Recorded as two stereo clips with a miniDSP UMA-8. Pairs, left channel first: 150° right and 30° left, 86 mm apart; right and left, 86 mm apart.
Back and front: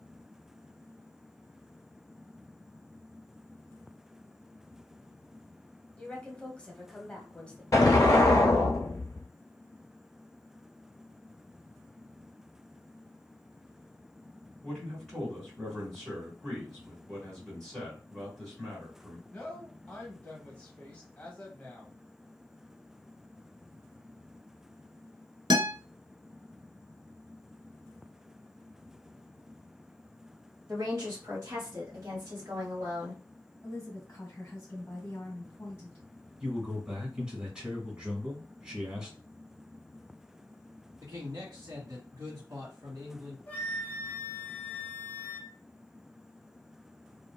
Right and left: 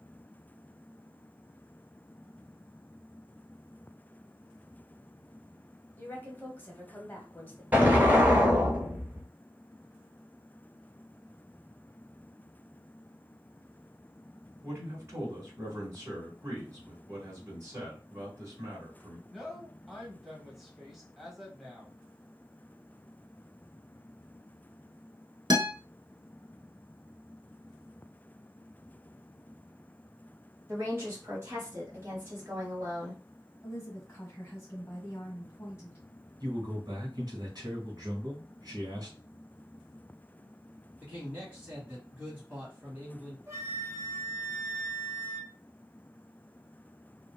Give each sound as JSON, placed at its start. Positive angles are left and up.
{"t": 6.0, "sound": "a woman speaking", "azimuth_deg": -95, "distance_m": 1.0}
{"t": 7.7, "sound": "an explosion", "azimuth_deg": 160, "distance_m": 0.9}
{"t": 14.6, "sound": "a man speaking", "azimuth_deg": 125, "distance_m": 1.9}
{"t": 19.3, "sound": "a woman speaking", "azimuth_deg": 175, "distance_m": 1.5}
{"t": 25.5, "sound": "a guitar", "azimuth_deg": 55, "distance_m": 0.8}
{"t": 30.7, "sound": "a woman speaking", "azimuth_deg": 50, "distance_m": 1.2}
{"t": 33.6, "sound": "a woman speaking", "azimuth_deg": -120, "distance_m": 1.2}
{"t": 36.4, "sound": "a man speaking", "azimuth_deg": 105, "distance_m": 1.6}
{"t": 41.0, "sound": "a man speaking", "azimuth_deg": 20, "distance_m": 1.4}
{"t": 43.5, "sound": "a flute", "azimuth_deg": 145, "distance_m": 0.7}